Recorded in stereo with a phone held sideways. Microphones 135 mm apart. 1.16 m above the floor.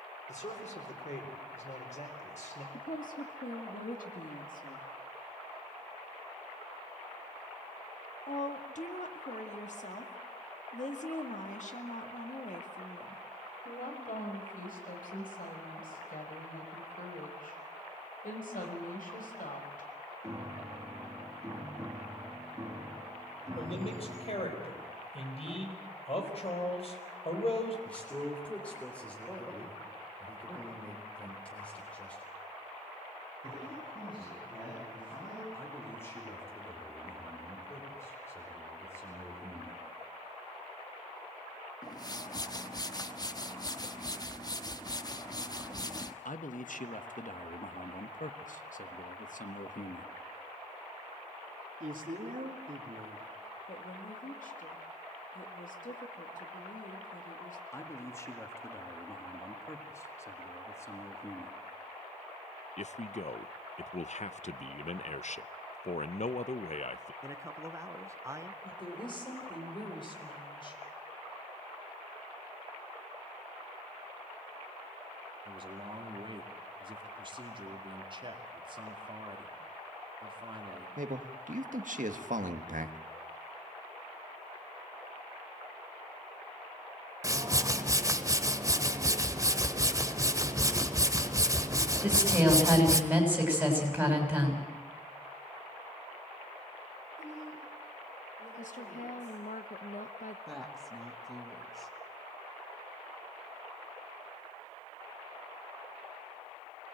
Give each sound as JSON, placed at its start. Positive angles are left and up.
{"t": 0.3, "sound": "a man speaking", "side_deg": 60, "distance_m": 4.0}
{"t": 2.7, "sound": "a woman speaking", "side_deg": 75, "distance_m": 2.5}
{"t": 8.3, "sound": "a woman speaking", "side_deg": 65, "distance_m": 2.5}
{"t": 13.7, "sound": "a woman speaking", "side_deg": 85, "distance_m": 5.0}
{"t": 20.2, "sound": "a piano", "side_deg": -25, "distance_m": 2.5}
{"t": 23.6, "sound": "a man speaking", "side_deg": 45, "distance_m": 4.5}
{"t": 27.9, "sound": "a man speaking", "side_deg": 10, "distance_m": 3.5}
{"t": 33.4, "sound": "a man speaking", "side_deg": 35, "distance_m": 9.5}
{"t": 35.5, "sound": "a man speaking", "side_deg": 20, "distance_m": 5.0}
{"t": 41.8, "sound": "a whoosh", "side_deg": 30, "distance_m": 0.9}
{"t": 46.2, "sound": "a man speaking", "side_deg": 75, "distance_m": 1.2}
{"t": 51.8, "sound": "a man speaking", "side_deg": -80, "distance_m": 2.5}
{"t": 53.7, "sound": "a woman speaking", "side_deg": 75, "distance_m": 2.5}
{"t": 57.7, "sound": "a man speaking", "side_deg": 20, "distance_m": 1.7}
{"t": 62.8, "sound": "a man speaking", "side_deg": 55, "distance_m": 0.5}
{"t": 67.2, "sound": "a man speaking", "side_deg": -20, "distance_m": 1.0}
{"t": 68.6, "sound": "a woman speaking", "side_deg": 35, "distance_m": 4.5}
{"t": 75.5, "sound": "a man speaking", "side_deg": -40, "distance_m": 2.5}
{"t": 81.0, "sound": "a man speaking", "side_deg": -75, "distance_m": 1.3}
{"t": 87.2, "sound": "a whoosh", "side_deg": -25, "distance_m": 1.2}
{"t": 92.0, "sound": "a woman speaking", "side_deg": -10, "distance_m": 6.5}
{"t": 97.2, "sound": "a woman speaking", "side_deg": 65, "distance_m": 5.0}
{"t": 98.6, "sound": "a woman speaking", "side_deg": 70, "distance_m": 0.9}
{"t": 100.5, "sound": "a woman speaking", "side_deg": 0, "distance_m": 1.7}